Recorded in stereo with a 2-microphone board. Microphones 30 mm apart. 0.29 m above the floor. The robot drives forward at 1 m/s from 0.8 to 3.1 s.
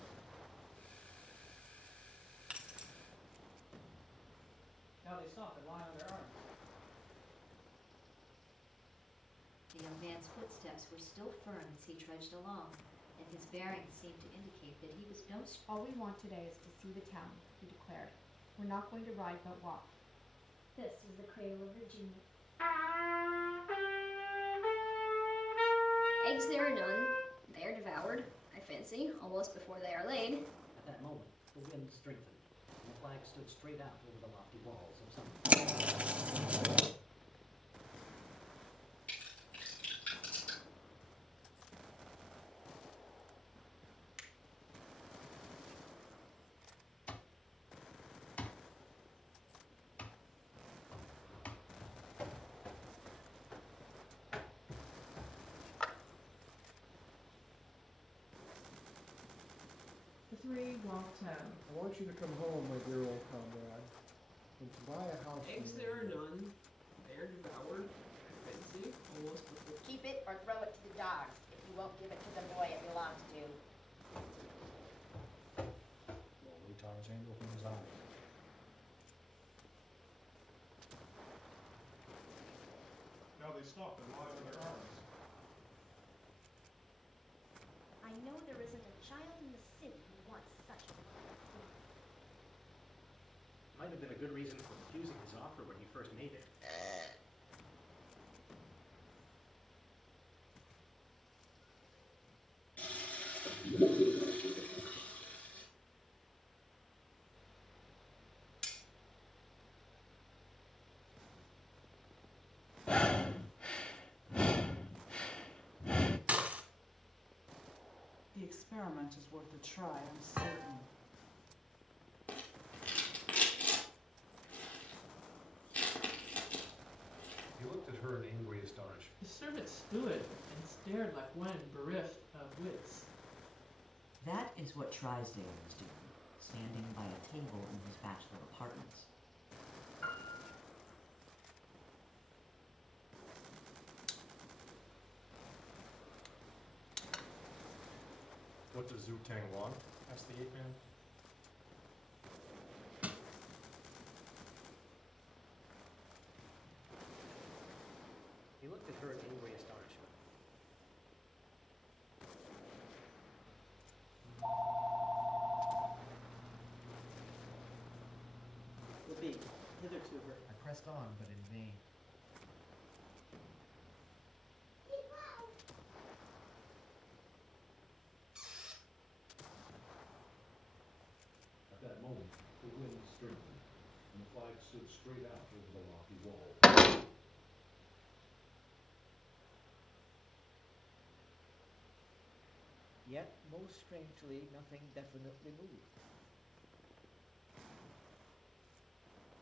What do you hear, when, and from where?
2.5 s keys jangling: 40° right (ahead or behind), 1.7 m; by 2.9 s 30° right (ahead or behind), 2.0 m
5.0 s a man speaking: 35° left (ahead or behind), 2 m
9.7 s a woman speaking: 50° left (ahead or behind), 4 m
15.7 s a woman speaking: 30° left (ahead or behind), 1.2 m
20.8 s a woman speaking: 60° left (ahead or behind), 2 m
22.6 s a trumpet: 60° left (ahead or behind), 5 m
26.2 s a woman speaking: 25° left (ahead or behind), 3 m
30.8 s a man speaking: 60° left (ahead or behind), 3 m
35.5 s a bird: 50° right (ahead or behind), 0.9 m
39.1 s a crack: 80° left, 5.5 m
44.2 s a finger snap: 25° right (ahead or behind), 2.0 m
47.1 s an alarm clock: 65° left (ahead or behind), 0.8 m
50.9 s running footsteps: 75° left (ahead or behind), 3 m; by 55.7 s 5° right (ahead or behind), 3 m
55.8 s a clap: 35° left (ahead or behind), 1.0 m
60.3 s a woman speaking: 5° left (ahead or behind), 3.5 m
61.7 s a man speaking: centre (ahead or behind), 1.1 m
65.4 s a woman speaking: 70° left (ahead or behind), 3.5 m
69.8 s a woman speaking: 45° left (ahead or behind), 2.0 m
74.2 s running footsteps: 30° left (ahead or behind), 1.3 m; by 76.3 s 75° left (ahead or behind), 2.5 m
76.4 s a man speaking: 40° left (ahead or behind), 2.5 m
83.4 s a man speaking: 10° left (ahead or behind), 4.5 m
88.0 s a woman speaking: 25° left (ahead or behind), 2.5 m
93.7 s a man speaking: 55° left (ahead or behind), 4 m
96.6 s a squeak: 20° left (ahead or behind), 0.9 m
102.8 s a toilet flushing: 75° left (ahead or behind), 4.5 m
108.6 s cutlery clinking: 30° left (ahead or behind), 1.0 m
112.9 s breathing: 40° left (ahead or behind), 0.5 m
116.3 s dishes clattering: 65° right (ahead or behind), 1.6 m
118.3 s a woman speaking: 45° left (ahead or behind), 2.5 m
120.4 s a thud: 70° right (ahead or behind), 1.7 m
122.3 s a rattle: 80° left, 2.5 m
127.6 s a man speaking: 30° right (ahead or behind), 2.5 m
129.2 s a woman speaking: 20° left (ahead or behind), 4.5 m
134.2 s a man speaking: 65° left (ahead or behind), 3 m
140.0 s a piano: 75° left (ahead or behind), 4 m
144.1 s a pop: 25° left (ahead or behind), 0.5 m
148.7 s a man speaking: 55° left (ahead or behind), 2.5 m
153.0 s crushing: 70° right (ahead or behind), 1.0 m
158.6 s a man speaking: 25° right (ahead or behind), 1.3 m
164.2 s a phone ringing: 15° right (ahead or behind), 1.5 m
169.1 s a man speaking: 20° left (ahead or behind), 7.5 m
170.5 s a man speaking: 25° left (ahead or behind), 1.7 m
174.9 s a child speaking: 25° left (ahead or behind), 3.5 m
178.3 s a squeak: 20° right (ahead or behind), 3 m
181.7 s a man speaking: 60° left (ahead or behind), 5 m
186.6 s a door slam: 35° left (ahead or behind), 0.6 m
193.1 s a man speaking: 15° right (ahead or behind), 0.9 m